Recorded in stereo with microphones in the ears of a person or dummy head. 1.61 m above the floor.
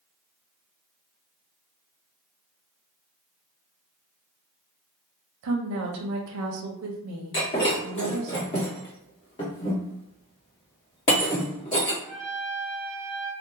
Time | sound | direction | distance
5.4 | a woman speaking | 75° right (ahead or behind) | 0.7 m
7.3 | breaking glass | 30° left (ahead or behind) | 1.3 m
12.0 | a trumpet | 15° right (ahead or behind) | 0.7 m